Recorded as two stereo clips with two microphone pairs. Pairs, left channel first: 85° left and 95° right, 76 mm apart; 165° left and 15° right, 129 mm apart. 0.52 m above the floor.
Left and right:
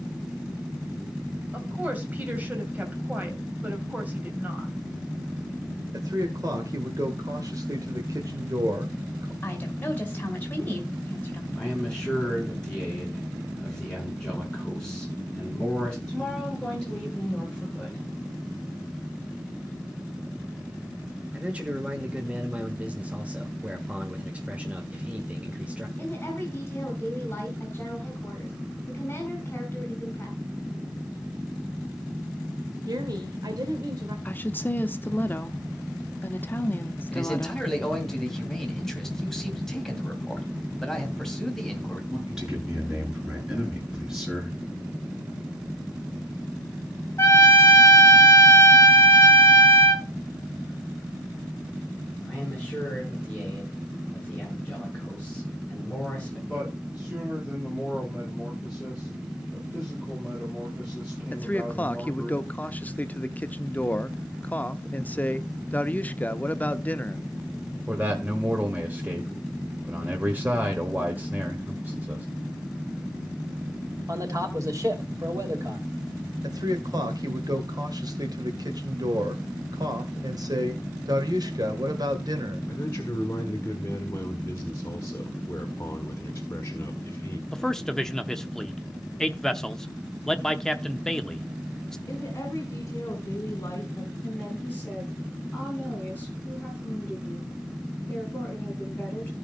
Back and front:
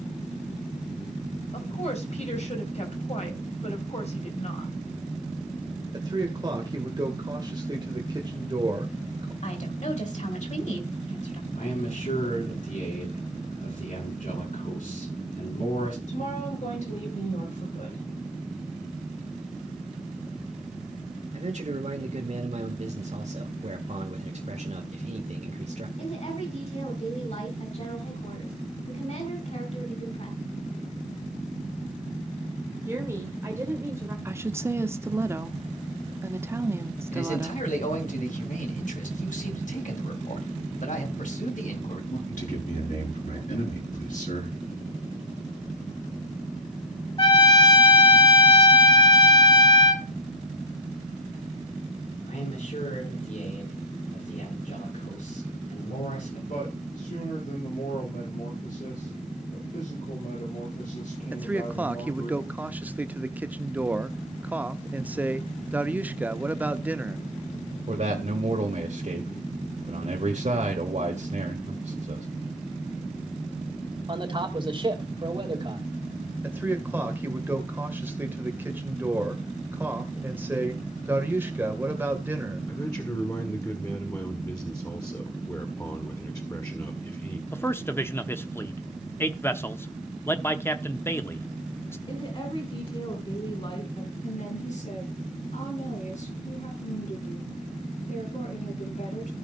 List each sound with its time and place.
1.5 s a woman speaking: 165° right, 3 m
5.9 s a man speaking: 65° right, 1.6 m
9.4 s a woman speaking: 150° left, 3.5 m
11.6 s a man speaking: 160° left, 7.5 m
16.1 s a woman speaking: 160° left, 9.5 m
21.3 s a man speaking: 25° right, 1.3 m
26.0 s a woman speaking: 140° left, 3.5 m
32.9 s a woman speaking: 80° right, 1.7 m
34.2 s a woman speaking: 45° left, 0.8 m
37.1 s a man speaking: 165° left, 2.5 m
42.1 s a man speaking: straight behind, 7 m
47.2 s a trumpet: 130° left, 2 m
52.3 s a man speaking: 160° left, 9 m
56.5 s a man speaking: 160° left, 9.5 m
61.3 s a man speaking: 50° left, 0.7 m
67.9 s a man speaking: 30° right, 1.6 m
74.1 s a man speaking: 60° right, 3 m
76.4 s a man speaking: 85° right, 2.5 m
82.7 s a man speaking: 120° left, 1.5 m
87.5 s a man speaking: 150° left, 0.8 m
92.1 s a woman speaking: 125° left, 2 m
94.2 s a woman speaking: 150° left, 9.5 m